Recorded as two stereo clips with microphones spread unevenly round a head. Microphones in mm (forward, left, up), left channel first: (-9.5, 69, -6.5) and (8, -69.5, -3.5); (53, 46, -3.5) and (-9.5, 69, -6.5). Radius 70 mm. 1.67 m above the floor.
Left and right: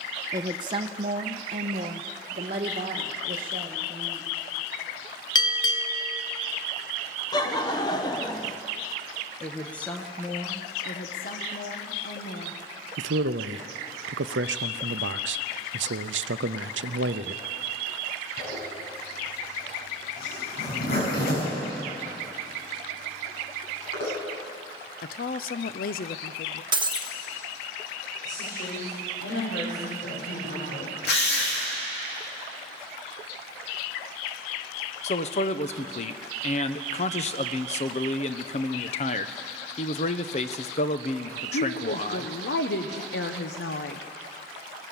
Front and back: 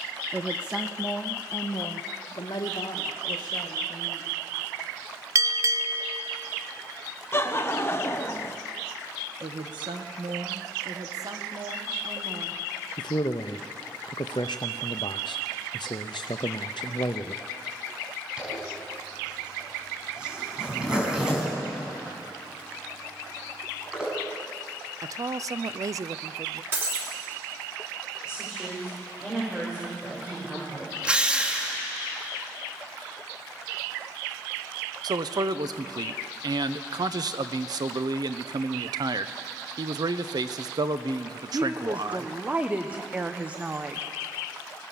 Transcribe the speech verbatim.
It had sunk more and more. The muddy bottom was showing from me. It had sunk more. It had sunk more and more. He threw it away, took a fresh one from the box, and slowly struck a match and lighted it. A tall, somewhat lazy-looking figure. So his toilet was complete, and conscious of being soberly and becomingly tired, he was ready to face his fellow being with a tranquil eye. He was delighted to air his knowledge.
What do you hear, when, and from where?
0.3 s a woman speaking: 140° right, 0.8 m; by 4.3 s 35° right, 2 m
5.3 s a bell: 150° left, 0.7 m
7.3 s laughter: 30° left, 1.5 m
9.4 s a woman speaking: straight behind, 1.6 m
10.8 s a woman speaking: 130° left, 1.6 m
13.0 s a man speaking: 80° right, 0.6 m
18.4 s a zipper: 80° left, 7 m
25.0 s a woman speaking: 120° left, 0.5 m
26.7 s breaking glass: 135° right, 1.3 m
28.2 s a woman speaking: 80° left, 6 m
31.0 s a drill: 85° left, 2.5 m
35.0 s a man speaking: 140° left, 0.9 m
41.5 s a woman speaking: 90° left, 1.0 m